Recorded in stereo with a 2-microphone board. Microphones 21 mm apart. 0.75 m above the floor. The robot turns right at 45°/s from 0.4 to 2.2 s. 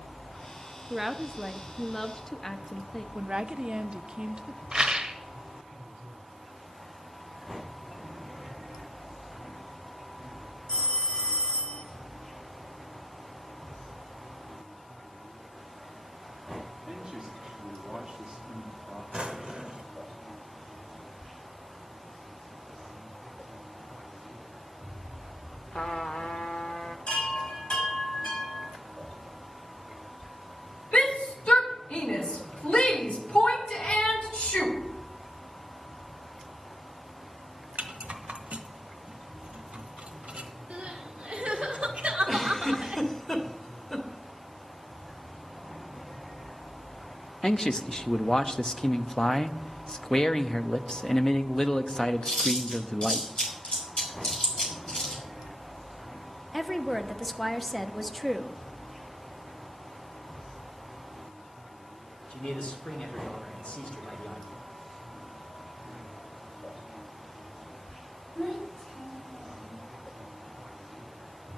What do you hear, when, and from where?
0.9 s a woman speaking: 30° right, 0.7 m; by 3.0 s 25° left, 0.7 m
3.1 s a woman speaking: 45° right (ahead or behind), 0.6 m
4.7 s a rattle: 35° right (ahead or behind), 1.3 m
10.7 s a phone ringing: 50° left (ahead or behind), 3.5 m
16.9 s a man speaking: 45° right (ahead or behind), 2 m
19.1 s a drawer: 55° right (ahead or behind), 1.1 m
25.7 s a trumpet: 80° left, 0.9 m
27.1 s a chime: 60° left (ahead or behind), 5.5 m
30.9 s a shout: 75° left (ahead or behind), 3 m
37.8 s a rattle: 75° right (ahead or behind), 1.2 m
40.7 s crying: 70° right (ahead or behind), 1.6 m
42.3 s a giggle: 25° left (ahead or behind), 1.9 m
47.4 s a man speaking: 40° left (ahead or behind), 0.7 m
52.3 s chewing: 60° left (ahead or behind), 5 m
56.5 s a woman speaking: 10° left (ahead or behind), 1.0 m
62.3 s a man speaking: 60° left (ahead or behind), 2 m
68.3 s a child speaking: 35° left (ahead or behind), 4.5 m